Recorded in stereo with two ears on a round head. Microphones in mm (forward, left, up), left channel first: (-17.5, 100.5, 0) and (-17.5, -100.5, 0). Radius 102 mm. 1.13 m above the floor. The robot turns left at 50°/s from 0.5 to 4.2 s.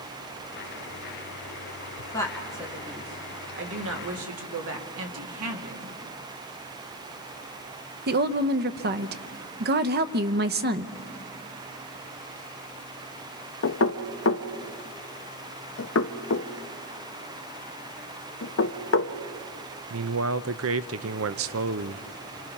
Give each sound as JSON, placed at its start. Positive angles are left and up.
{"t": 2.1, "sound": "a woman speaking", "side_deg": 15, "distance_m": 2.5}
{"t": 8.1, "sound": "a woman speaking", "side_deg": -50, "distance_m": 0.8}
{"t": 13.6, "sound": "knocking", "side_deg": 60, "distance_m": 0.8}
{"t": 19.9, "sound": "a man speaking", "side_deg": -65, "distance_m": 0.6}